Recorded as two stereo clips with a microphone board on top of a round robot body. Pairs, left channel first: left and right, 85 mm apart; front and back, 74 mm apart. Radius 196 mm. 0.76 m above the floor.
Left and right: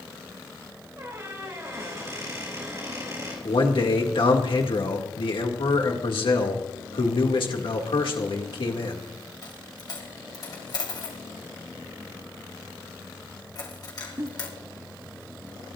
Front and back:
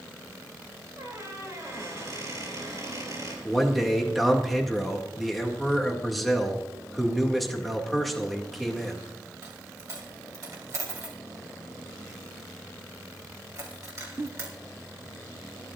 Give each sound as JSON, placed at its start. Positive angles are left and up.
{"t": 1.0, "sound": "a squeak", "azimuth_deg": -140, "distance_m": 4.5}
{"t": 3.5, "sound": "a man speaking", "azimuth_deg": 90, "distance_m": 2.0}
{"t": 9.4, "sound": "a dropped coin", "azimuth_deg": 130, "distance_m": 2.0}
{"t": 14.2, "sound": "a giggle", "azimuth_deg": -135, "distance_m": 0.8}